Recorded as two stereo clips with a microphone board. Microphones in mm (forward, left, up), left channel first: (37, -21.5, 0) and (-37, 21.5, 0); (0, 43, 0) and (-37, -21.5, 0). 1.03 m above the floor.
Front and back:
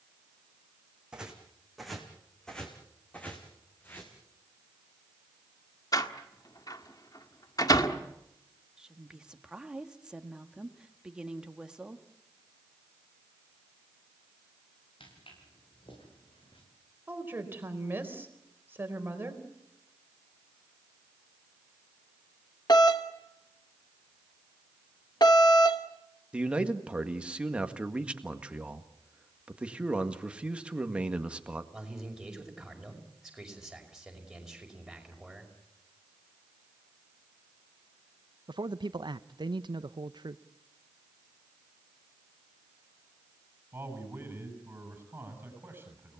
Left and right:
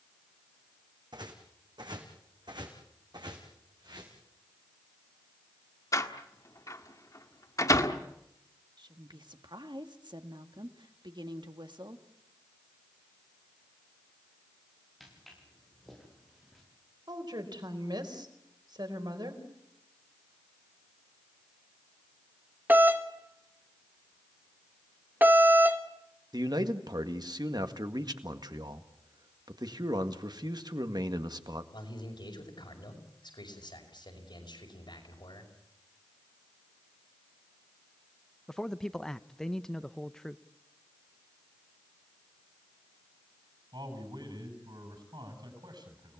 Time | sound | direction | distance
1.1 | footsteps | 130° right | 3.5 m
5.9 | a door slam | 15° left | 1.6 m
8.8 | a woman speaking | 130° right | 1.8 m
15.0 | footsteps | 30° right | 9 m
17.1 | a woman speaking | 145° right | 4 m
22.7 | a doorbell | 60° right | 1.4 m
26.3 | a man speaking | 135° right | 1.8 m
31.7 | a man speaking | 65° left | 5.5 m
38.5 | a man speaking | 140° left | 0.7 m
43.7 | a man speaking | 145° right | 8 m